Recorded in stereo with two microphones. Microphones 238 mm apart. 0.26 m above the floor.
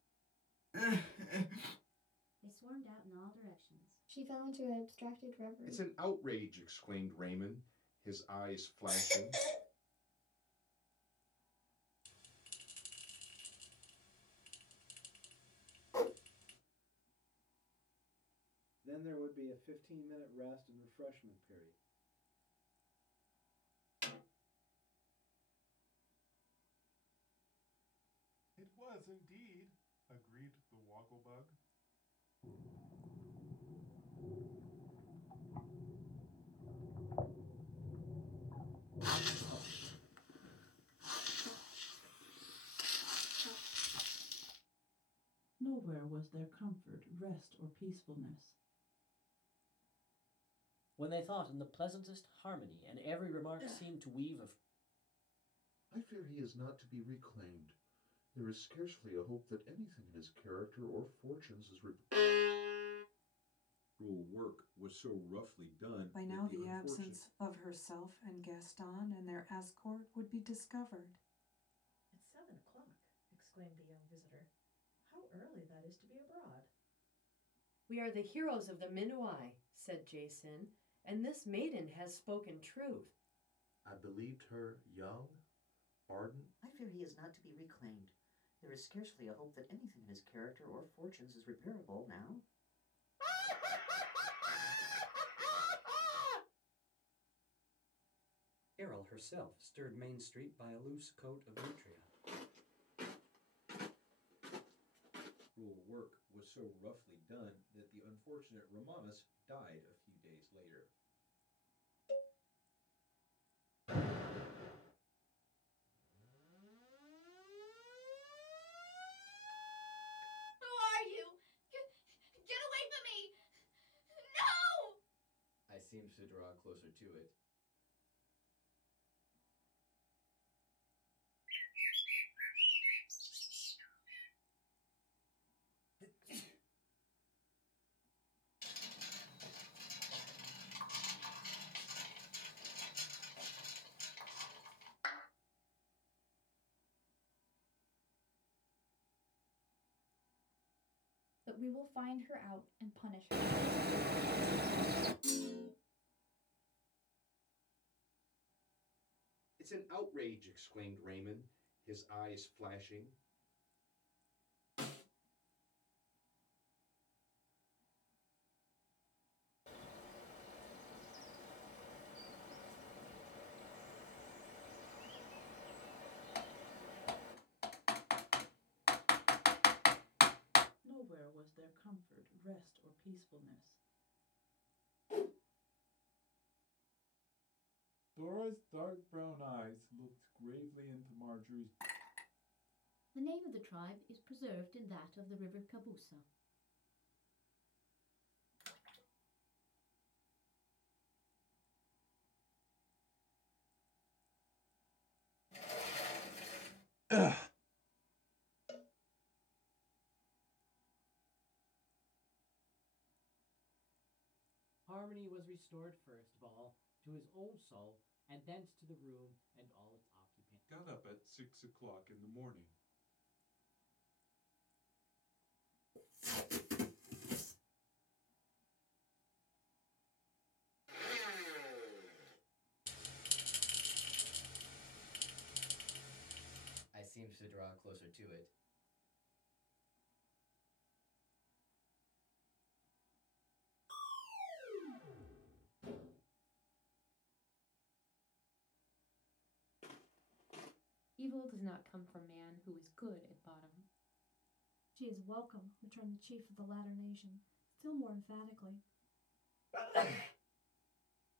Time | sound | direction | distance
0.7 | crying | 35° right (ahead or behind) | 2.5 m
2.4 | a woman speaking | 65° right (ahead or behind) | 2.5 m
4.1 | a woman speaking | 30° right (ahead or behind) | 1.3 m
5.7 | a man speaking | 15° left (ahead or behind) | 1.4 m
8.9 | a baby crying | centre (ahead or behind) | 1.2 m
12.1 | a bell | 35° left (ahead or behind) | 1.5 m
15.9 | a whoosh | 15° left (ahead or behind) | 0.6 m
18.8 | a man speaking | 30° right (ahead or behind) | 3.5 m
24.0 | a snare drum | 30° right (ahead or behind) | 3.5 m
28.6 | a man speaking | centre (ahead or behind) | 2 m
32.4 | breathing | 20° left (ahead or behind) | 0.8 m
39.0 | breathing | 65° left (ahead or behind) | 0.6 m
45.6 | a woman speaking | 15° right (ahead or behind) | 2.5 m
51.0 | a man speaking | 20° left (ahead or behind) | 1.0 m
53.6 | a gasp | 55° right (ahead or behind) | 2 m
55.9 | a man speaking | 35° right (ahead or behind) | 2.5 m
62.1 | a violin | 85° right | 0.7 m
64.0 | a man speaking | 25° right (ahead or behind) | 3 m
66.1 | a woman speaking | 10° left (ahead or behind) | 1.7 m
72.1 | a woman speaking | 45° right (ahead or behind) | 1.9 m
77.9 | a woman speaking | 40° right (ahead or behind) | 1.3 m
83.8 | a man speaking | 50° right (ahead or behind) | 3 m
86.6 | a man speaking | 15° left (ahead or behind) | 1.5 m
93.2 | laughter | 15° left (ahead or behind) | 0.9 m
98.8 | a man speaking | 45° right (ahead or behind) | 3.5 m
101.6 | footsteps | 15° right (ahead or behind) | 1.3 m
105.6 | a man speaking | 40° right (ahead or behind) | 1.2 m
112.1 | a cowbell | 45° right (ahead or behind) | 3 m
113.9 | an alarm | 25° right (ahead or behind) | 4 m
120.6 | a shout | 50° right (ahead or behind) | 3 m
125.7 | a man speaking | 35° right (ahead or behind) | 3 m
131.5 | a bird | 50° right (ahead or behind) | 1.9 m
136.0 | a sneeze | 35° left (ahead or behind) | 1.2 m
138.6 | dripping | 35° left (ahead or behind) | 1.4 m
145.0 | a clap | 20° left (ahead or behind) | 1.1 m
151.5 | a woman speaking | 35° right (ahead or behind) | 1.3 m
153.3 | a bird | 45° right (ahead or behind) | 0.5 m
155.2 | a clunk | 15° right (ahead or behind) | 2.5 m
159.6 | a man speaking | 45° right (ahead or behind) | 3.5 m
164.8 | a snare drum | 50° right (ahead or behind) | 2.5 m
169.7 | a bird | 30° left (ahead or behind) | 1.5 m
176.3 | typing on a keyboard | 40° left (ahead or behind) | 0.7 m
180.8 | a woman speaking | 55° right (ahead or behind) | 3 m
185.1 | a whoosh | 30° left (ahead or behind) | 1.0 m
188.2 | a man speaking | 30° right (ahead or behind) | 1.1 m
191.8 | a clink | 10° left (ahead or behind) | 1.3 m
193.2 | a woman speaking | 25° right (ahead or behind) | 3 m
198.6 | a splash | 55° right (ahead or behind) | 1.3 m
205.5 | a sliding door | 25° left (ahead or behind) | 1.2 m
207.1 | a gasp | 10° right (ahead or behind) | 0.5 m
208.7 | a cowbell | 25° left (ahead or behind) | 0.7 m
214.9 | a man speaking | 15° right (ahead or behind) | 2.5 m
220.7 | a man speaking | 50° right (ahead or behind) | 2.0 m
225.9 | tape being pulled | 60° right (ahead or behind) | 2.0 m
230.9 | a blender | 50° right (ahead or behind) | 3 m
232.9 | a bell | 35° left (ahead or behind) | 1.2 m
236.9 | a man speaking | 40° right (ahead or behind) | 1.4 m
243.9 | crushing | 50° right (ahead or behind) | 3.5 m
249.8 | footsteps | 25° left (ahead or behind) | 1.0 m
251.2 | a woman speaking | 5° left (ahead or behind) | 1.5 m
255.0 | a woman speaking | 60° right (ahead or behind) | 2 m
259.7 | a sneeze | 30° left (ahead or behind) | 1.5 m